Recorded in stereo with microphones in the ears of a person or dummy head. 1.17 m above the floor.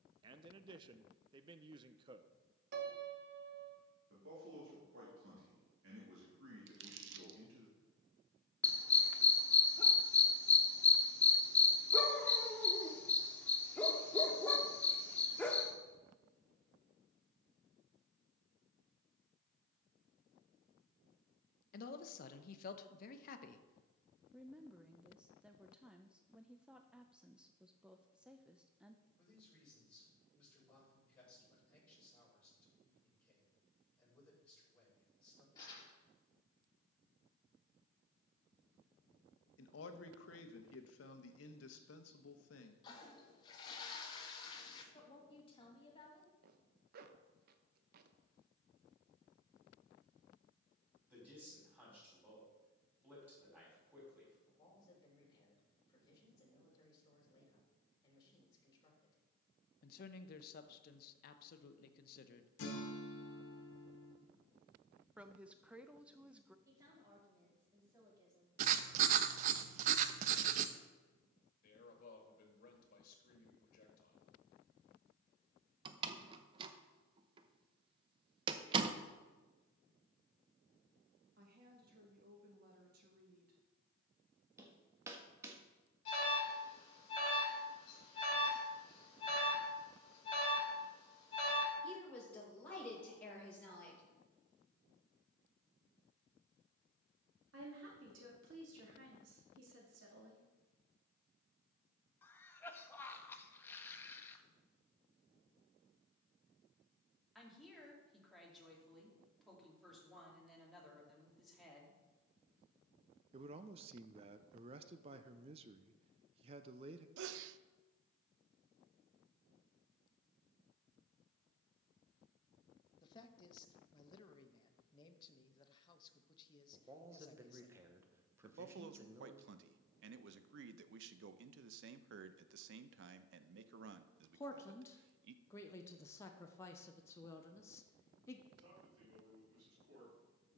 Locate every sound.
0.2 s a man speaking: 25° right (ahead or behind), 0.5 m
2.7 s a piano: 60° right (ahead or behind), 1.3 m
4.1 s a man speaking: 70° right (ahead or behind), 2.5 m
6.7 s crumpling: 60° right (ahead or behind), 0.9 m
8.6 s a dog barking: 10° left (ahead or behind), 1.1 m
21.7 s a man speaking: 55° left (ahead or behind), 0.9 m
24.3 s a woman speaking: 5° right (ahead or behind), 0.6 m
29.2 s a man speaking: 10° left (ahead or behind), 5.5 m
35.5 s crumpling: 25° left (ahead or behind), 4.5 m
39.6 s a man speaking: 70° left (ahead or behind), 1.0 m
42.8 s a toilet flushing: 30° left (ahead or behind), 1.4 m
44.9 s a woman speaking: 25° left (ahead or behind), 2 m
46.4 s a zipper: 55° right (ahead or behind), 0.8 m
51.1 s a man speaking: 5° right (ahead or behind), 4.5 m
54.5 s a man speaking: 25° left (ahead or behind), 3.5 m
59.8 s a man speaking: 60° left (ahead or behind), 0.9 m
62.6 s a guitar: 70° left (ahead or behind), 1.4 m
65.2 s a woman speaking: 5° right (ahead or behind), 0.5 m
66.7 s a woman speaking: 20° right (ahead or behind), 3 m
68.6 s writing: 45° right (ahead or behind), 0.5 m
71.6 s a man speaking: 55° left (ahead or behind), 2 m
75.8 s a door slam: 30° right (ahead or behind), 0.7 m
81.4 s a woman speaking: 45° right (ahead or behind), 1.8 m
84.6 s hammering: 15° right (ahead or behind), 1.4 m
86.0 s an alarm: 35° left (ahead or behind), 4.5 m
91.8 s a woman speaking: 10° left (ahead or behind), 5 m
97.5 s a woman speaking: 65° right (ahead or behind), 2.5 m
102.2 s a cough: 10° left (ahead or behind), 1.1 m
107.3 s a woman speaking: centre (ahead or behind), 2.5 m
113.3 s a man speaking: 30° right (ahead or behind), 0.5 m
117.2 s a sneeze: 75° right (ahead or behind), 0.6 m
123.0 s a man speaking: 30° left (ahead or behind), 0.8 m
126.7 s a man speaking: 15° right (ahead or behind), 1.1 m
128.4 s a man speaking: 70° right (ahead or behind), 0.6 m
134.3 s a man speaking: 15° left (ahead or behind), 0.7 m
138.5 s a man speaking: 80° right, 3 m